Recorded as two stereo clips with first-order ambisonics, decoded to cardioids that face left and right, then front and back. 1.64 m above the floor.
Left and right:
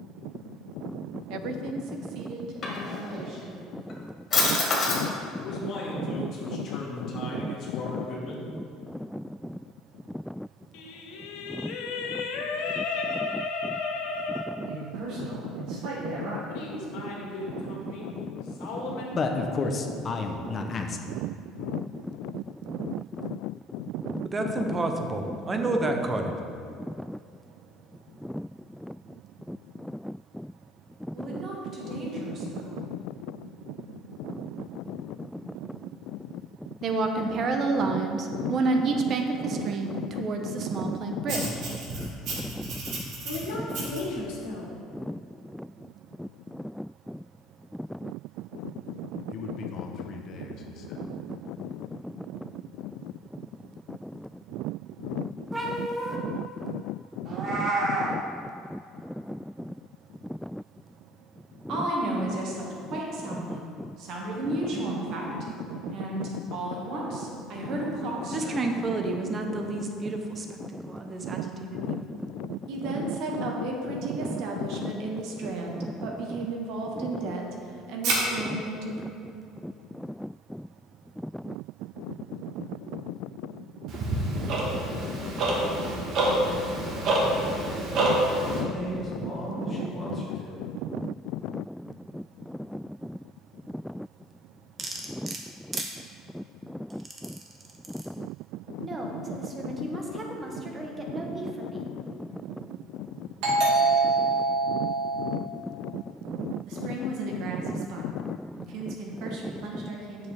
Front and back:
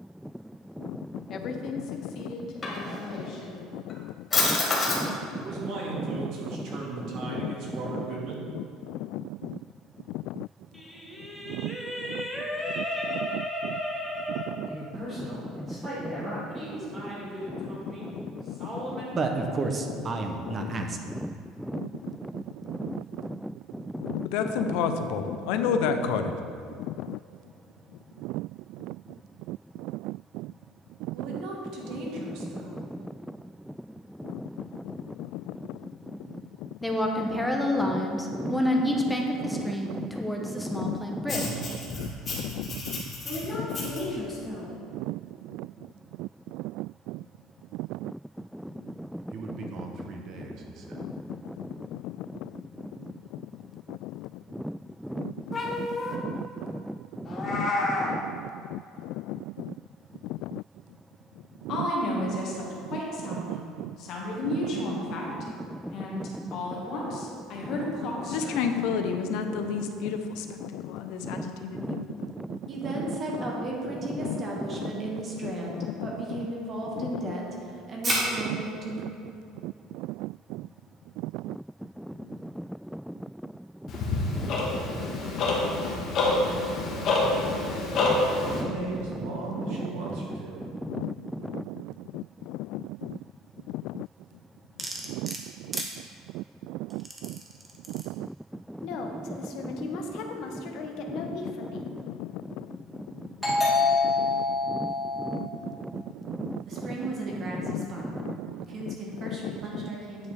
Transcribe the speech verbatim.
Everything succeeded to calculation. It was my influence which turned the tide against Robert Goodman. Impersonal and slightly ironic. He was mine good company. Solomon. But of course, I am not asked. But that's impossible. I know that cottage. They walked in parallel lines, one on each bank of the stream, towards the small plank bridge. It would not be dangerous, though. He would be gone three days, he said. All I know is I slept quite soundly, sounder than usual, in fact. And all at once, I heard a clock strike. This tranquility was not the least beautiful spectacle of this agitated evening. He then set up a printing establishment in the Strand, but became involved in debt and was unable to. To the servant, you must have the mustard or you get no beef from me. The spring was in a grassy spot. The coonskin first replenished our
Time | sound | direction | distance
1.3 | a woman speaking | 60° right | 0.5 m
2.6 | a drawer | 50° left | 1.6 m
5.4 | a man speaking | 140° left | 2.0 m
10.7 | singing | 85° left | 0.9 m
14.7 | a man speaking | 110° right | 1.8 m
16.5 | a woman speaking | 110° left | 2 m
19.1 | a man speaking | 135° left | 0.5 m
24.2 | a man speaking | 15° right | 0.5 m
31.1 | a woman speaking | 150° right | 1.5 m
36.8 | a woman speaking | 85° right | 0.6 m
41.3 | writing | 65° right | 1.8 m
43.2 | a woman speaking | 85° left | 1.7 m
49.3 | a man speaking | 135° left | 0.8 m
55.5 | a cat meowing | 25° right | 0.8 m
57.2 | a cat meowing | 55° right | 1.5 m
61.7 | a woman speaking | 45° right | 1.7 m
68.3 | a woman speaking | 20° right | 0.7 m
72.7 | a woman speaking | 115° right | 1.3 m
78.0 | a thud | 110° right | 1.7 m
83.9 | ticking | 45° right | 1.2 m
88.7 | a man speaking | 165° left | 2.5 m
94.8 | cutlery clinking | 125° right | 0.7 m
98.8 | a woman speaking | 20° right | 0.8 m
103.4 | a doorbell | 85° right | 2.5 m
106.7 | a woman speaking | 120° right | 1.1 m